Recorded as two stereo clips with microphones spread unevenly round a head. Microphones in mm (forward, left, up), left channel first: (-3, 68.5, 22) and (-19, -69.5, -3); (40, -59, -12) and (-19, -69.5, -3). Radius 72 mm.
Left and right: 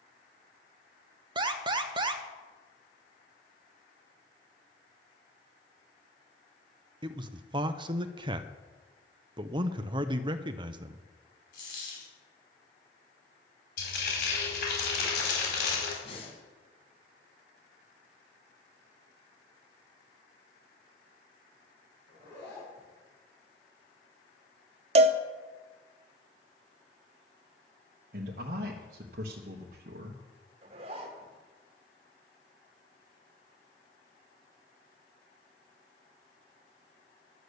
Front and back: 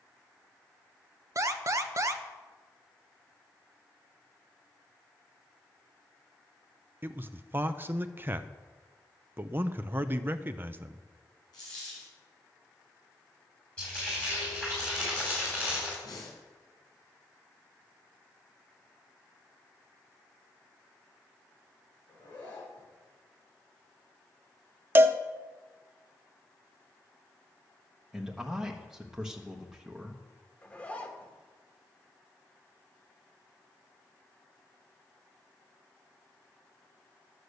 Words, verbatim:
It was the fox and the cat, but one could hardly recognize them. "And I," said Percival the Pure.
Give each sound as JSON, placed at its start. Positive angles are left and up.
{"t": 1.4, "sound": "an alarm", "azimuth_deg": -140, "distance_m": 1.0}
{"t": 7.0, "sound": "a man speaking", "azimuth_deg": -120, "distance_m": 0.6}
{"t": 11.5, "sound": "a dropped coin", "azimuth_deg": 55, "distance_m": 5.0}
{"t": 13.8, "sound": "frying", "azimuth_deg": 95, "distance_m": 4.5}
{"t": 16.0, "sound": "breathing", "azimuth_deg": 40, "distance_m": 2.5}
{"t": 22.1, "sound": "a zipper", "azimuth_deg": 25, "distance_m": 6.5}
{"t": 24.9, "sound": "a cowbell", "azimuth_deg": -140, "distance_m": 0.8}
{"t": 28.1, "sound": "a man speaking", "azimuth_deg": -90, "distance_m": 1.2}
{"t": 30.6, "sound": "a zipper", "azimuth_deg": -50, "distance_m": 2.0}